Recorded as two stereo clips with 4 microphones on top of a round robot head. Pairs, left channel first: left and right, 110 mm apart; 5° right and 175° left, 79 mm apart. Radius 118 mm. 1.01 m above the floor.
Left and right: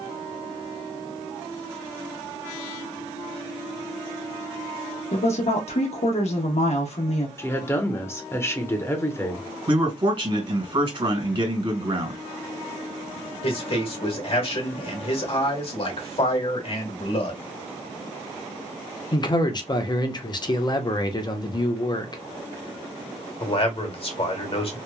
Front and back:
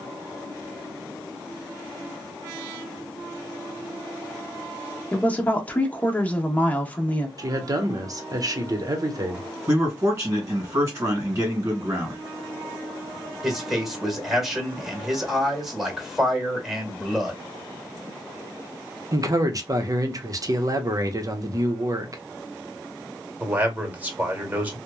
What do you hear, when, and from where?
5.1 s a woman speaking: 70° left, 1.0 m
7.4 s a woman speaking: 150° left, 0.9 m
9.7 s a man speaking: 130° right, 1.7 m
13.4 s a man speaking: 90° left, 1.3 m
19.1 s a man speaking: 135° left, 0.8 m
23.4 s a man speaking: 110° left, 1.4 m